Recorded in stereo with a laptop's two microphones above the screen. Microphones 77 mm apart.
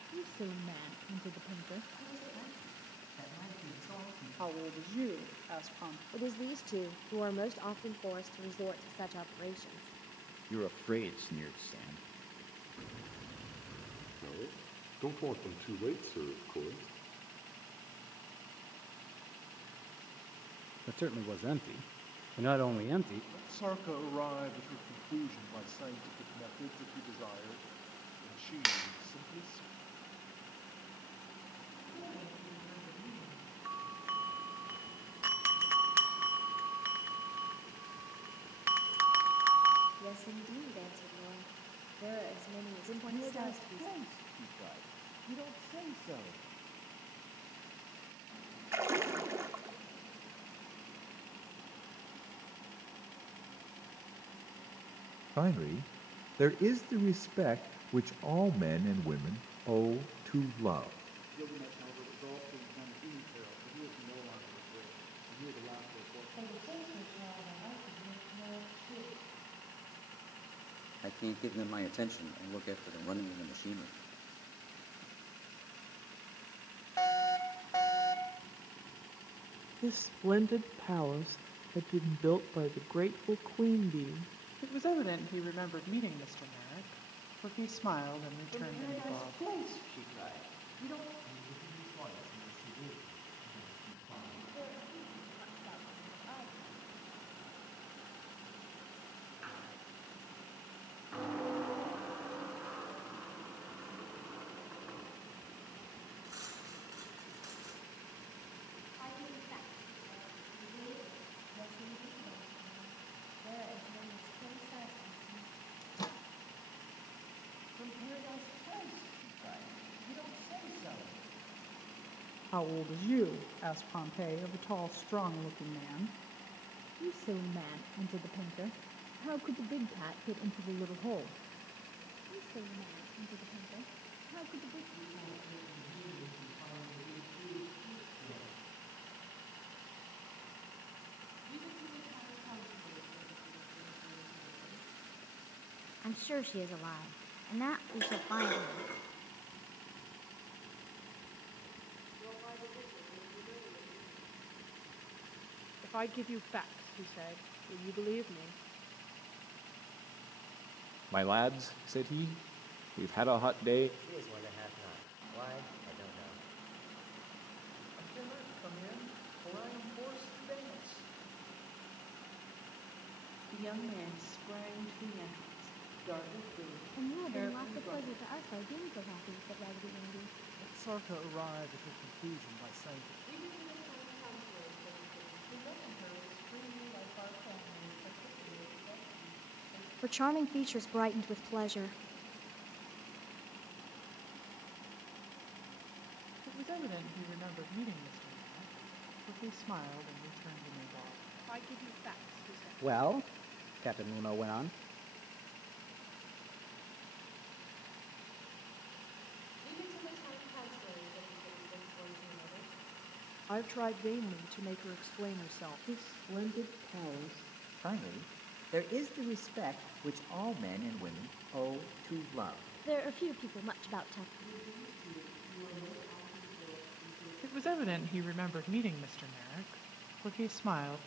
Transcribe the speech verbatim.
"You're so mad," answered the princess. "How old is you?" asked Punt. "It is these two who are most often forced to resort to such operations." "You're afraid," sneered Sam. "No, don't want them too late, sir, of course." That certainly was empty. And not only empty... Let Sarka arrive at her conclusion by scientific methods if he desired, and she would simply sit. "Yes, indeed," answered Nora. "There are as many as twenty star species." He cried. "You don't say so." Finally, there is the respect which all men and women owe to love. Gilgamesh, however, resolved to encounter any peril, for he was no longer afraid, and he was allowed to report. "For the sacred peril of my life is worth more too." "I can't give them my attention and look after the running of the machinery." This splendid palace had been built by the grateful queen bee. It was evident he remembered meeting Mister Merrick, for he smiled and returned him the ball. "Place," she cried. "You don't..." "I will give you your choice unless you waver against my father." "There are few who talk about me as I do." "I give you facts, Nora. You waver." "Yes, indeed," answered Nora. "There are as many as twenty star species." "From Paradise Place," she cried. "You don't say so." "How old is you?" asked Pompey of a tall, strong-looking man. "You silly man," answered the painter. "How could the big cat fit into the little hole?" "You silly man," answered the painter. "How could the big..." "You won't fit in here if you find the big tube this way." "Leave it to the town council to look into the things going forward." "I'm sure she is alive, and that we shall find her." "Your five officials will be very amusing." "If I give you facts," he said, "will you believe me?" "My lads," said he, "we've had a hot day." "She is one to have not. Why, I don't know." "I cannot come in, for I am forced to dance." The young man sprang to the entrance, darted through it. "And you will bring lots of pleasure to us by being so happy," said Raggedy Andy. Let Sarka arrive at her conclusion by scientific... "Leave it to the town councilors," said the kitten, who looked at her extremely like our family, particularly Betsy. Her charming features brightened with pleasure. It was evident he remembered meeting Mister Merrick, for he smiled and returned the nabob. "If I give you facts," he said. "Well?" Captain Nemo went on. "Leave it to the town councilors," said the citizens one to another. I've tried vainly to make her explain herself. This splendid palace. Finally, there is the respect which all men and women owe to love. There are few people much about town. It is these two who are most often forced to resort. It was evident he remembered meeting Mister Merrick, for he smiled.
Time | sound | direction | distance
0.1 | a woman speaking | 65° right (ahead or behind) | 0.6 m
1.9 | a man speaking | 40° left (ahead or behind) | 6 m
4.4 | a woman speaking | 50° right (ahead or behind) | 1.3 m
6.1 | a woman speaking | 60° left (ahead or behind) | 0.5 m
10.5 | a man speaking | 20° left (ahead or behind) | 0.6 m
12.8 | hammering | centre (ahead or behind) | 9 m
14.2 | a man speaking | 25° left (ahead or behind) | 2.5 m
20.9 | a man speaking | 25° right (ahead or behind) | 0.6 m
23.3 | a man speaking | 10° left (ahead or behind) | 2 m
28.6 | a clap | centre (ahead or behind) | 2.5 m
31.7 | a woman speaking | 25° left (ahead or behind) | 10 m
33.6 | a doorbell | 35° right (ahead or behind) | 1.4 m
40.0 | a woman speaking | 40° right (ahead or behind) | 1.8 m
42.9 | a man speaking | 35° right (ahead or behind) | 1.3 m
48.7 | a splash | 40° right (ahead or behind) | 2.5 m
55.4 | a man speaking | 40° right (ahead or behind) | 0.6 m
61.3 | a man speaking | 75° right (ahead or behind) | 3 m
66.4 | a woman speaking | 25° right (ahead or behind) | 4.5 m
71.0 | a man speaking | 45° left (ahead or behind) | 1.5 m
77.0 | a fire alarm | 45° left (ahead or behind) | 2.5 m
79.8 | a woman speaking | 30° right (ahead or behind) | 0.6 m
84.6 | a woman speaking | 55° left (ahead or behind) | 1.7 m
88.5 | a man speaking | 20° left (ahead or behind) | 2.5 m
91.2 | a man speaking | 10° left (ahead or behind) | 8 m
94.5 | a woman speaking | 20° left (ahead or behind) | 6 m
99.4 | a squeak | 10° right (ahead or behind) | 7 m
106.2 | cutlery clinking | 45° right (ahead or behind) | 6.5 m
108.9 | a woman speaking | 20° left (ahead or behind) | 7 m
111.5 | a woman speaking | 30° right (ahead or behind) | 7 m
115.8 | a microwave | 55° left (ahead or behind) | 0.8 m
117.8 | a man speaking | 25° right (ahead or behind) | 7.5 m
122.5 | a woman speaking | 30° left (ahead or behind) | 0.8 m
127.0 | a woman speaking | 45° right (ahead or behind) | 0.7 m
132.3 | a woman speaking | 45° right (ahead or behind) | 1.5 m
134.9 | a man speaking | 75° left (ahead or behind) | 9 m
141.4 | a woman speaking | 85° right | 7.5 m
146.0 | a woman speaking | 25° left (ahead or behind) | 0.7 m
147.9 | dishes clattering | 30° left (ahead or behind) | 9 m
152.2 | a woman speaking | 20° left (ahead or behind) | 3 m
155.8 | a woman speaking | 20° left (ahead or behind) | 0.7 m
161.1 | a man speaking | 45° right (ahead or behind) | 0.6 m
164.0 | a man speaking | 40° right (ahead or behind) | 4 m
168.0 | a man speaking | 15° right (ahead or behind) | 4 m
173.5 | a woman speaking | 5° right (ahead or behind) | 2 m
177.0 | a woman speaking | 50° left (ahead or behind) | 1.0 m
180.6 | a man speaking | 35° right (ahead or behind) | 0.6 m
183.2 | a woman speaking | centre (ahead or behind) | 4 m
185.5 | a woman speaking | 85° left | 5 m
190.0 | a woman speaking | 5° right (ahead or behind) | 0.9 m
196.5 | a woman speaking | 65° right (ahead or behind) | 1.5 m
201.4 | a woman speaking | 10° right (ahead or behind) | 1.7 m
202.8 | a man speaking | 50° right (ahead or behind) | 0.7 m
209.6 | a woman speaking | 55° left (ahead or behind) | 5 m
213.5 | a woman speaking | 20° left (ahead or behind) | 0.7 m
215.9 | a woman speaking | 65° right (ahead or behind) | 1.6 m
217.8 | a man speaking | 40° right (ahead or behind) | 1.1 m
222.8 | a woman speaking | 15° left (ahead or behind) | 0.6 m
224.4 | a woman speaking | 50° left (ahead or behind) | 8 m
227.4 | a woman speaking | 10° right (ahead or behind) | 0.8 m